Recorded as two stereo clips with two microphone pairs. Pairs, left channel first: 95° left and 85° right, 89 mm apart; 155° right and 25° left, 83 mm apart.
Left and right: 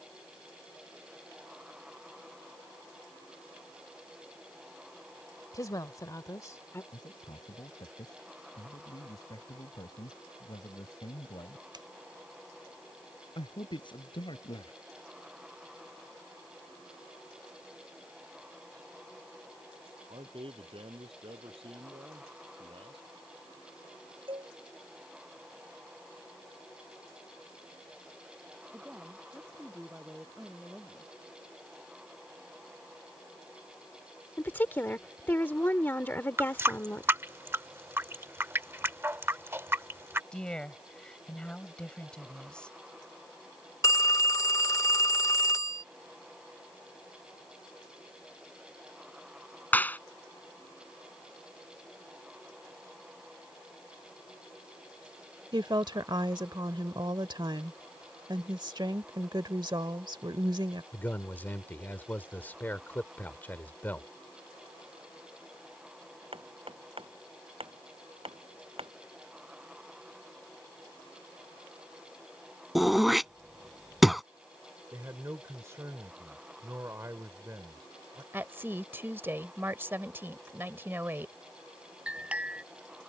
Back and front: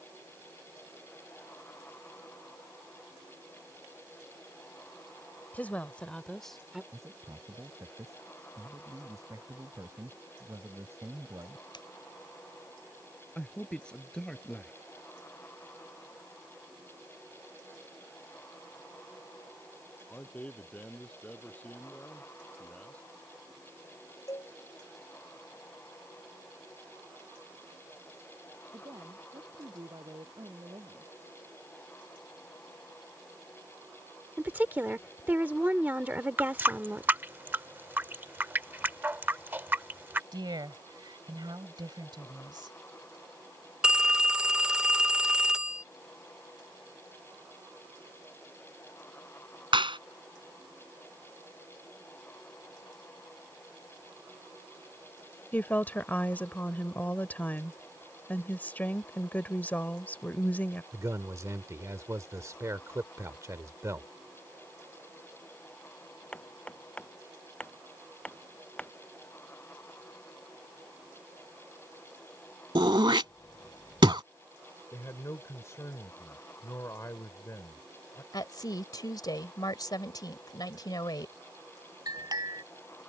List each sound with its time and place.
5.5 s a woman speaking: 135° left; by 6.8 s 100° left
6.9 s a man speaking: 70° left
11.7 s scissors: 125° right
13.3 s a man speaking: 125° left
20.1 s a man speaking: 80° right
24.3 s a cowbell: 110° right
28.7 s a woman speaking: 10° right
34.4 s a woman speaking: 60° left
36.4 s a running tap: 30° right
40.3 s a woman speaking: 15° left
43.8 s a phone ringing: 95° left
49.7 s a clap: 25° left
55.5 s a woman speaking: 90° right
60.9 s a man speaking: 40° left
66.3 s hammering: 80° right
72.8 s throat clearing: 5° left
74.9 s a man speaking: 125° right
78.3 s a woman speaking: 145° right
82.1 s a clink: 10° right